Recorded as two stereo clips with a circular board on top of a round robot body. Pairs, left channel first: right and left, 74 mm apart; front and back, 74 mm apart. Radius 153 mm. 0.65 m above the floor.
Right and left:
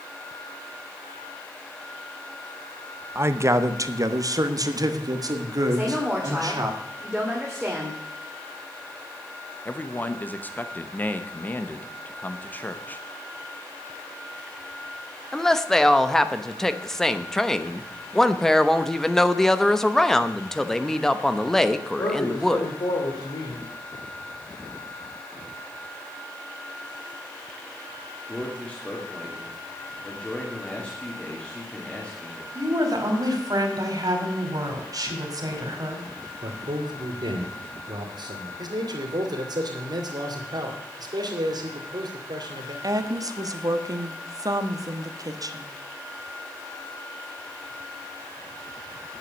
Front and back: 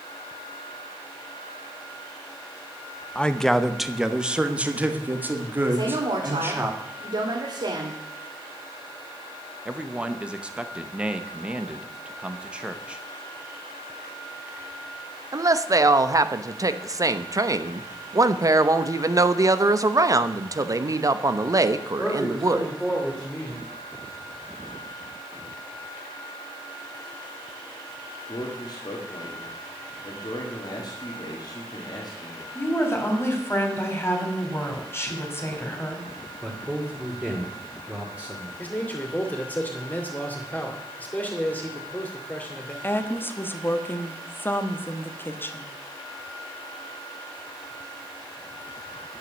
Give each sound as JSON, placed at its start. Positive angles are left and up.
{"t": 3.1, "sound": "a man speaking", "azimuth_deg": 65, "distance_m": 1.1}
{"t": 5.7, "sound": "a woman speaking", "azimuth_deg": 170, "distance_m": 2.5}
{"t": 9.7, "sound": "a man speaking", "azimuth_deg": -120, "distance_m": 1.2}
{"t": 15.3, "sound": "a woman speaking", "azimuth_deg": -170, "distance_m": 1.1}
{"t": 22.0, "sound": "a man speaking", "azimuth_deg": -80, "distance_m": 2.5}
{"t": 28.3, "sound": "a man speaking", "azimuth_deg": -15, "distance_m": 2.5}
{"t": 32.5, "sound": "a woman speaking", "azimuth_deg": 55, "distance_m": 3.0}
{"t": 36.4, "sound": "a man speaking", "azimuth_deg": 95, "distance_m": 2.5}
{"t": 38.6, "sound": "a man speaking", "azimuth_deg": 70, "distance_m": 3.0}
{"t": 42.8, "sound": "a woman speaking", "azimuth_deg": 60, "distance_m": 1.4}